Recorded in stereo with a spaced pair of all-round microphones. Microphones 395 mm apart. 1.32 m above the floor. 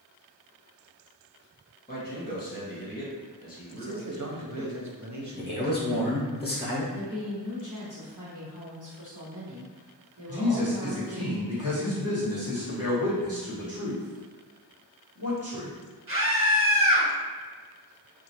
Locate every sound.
1.9 s a man speaking: 20° left (ahead or behind), 1.2 m
3.7 s a man speaking: 45° right (ahead or behind), 0.6 m
5.4 s a man speaking: 25° left (ahead or behind), 0.7 m
6.9 s a woman speaking: 45° right (ahead or behind), 1.4 m
10.3 s a man speaking: 35° right (ahead or behind), 1.5 m
16.1 s a scream: 50° right (ahead or behind), 1.1 m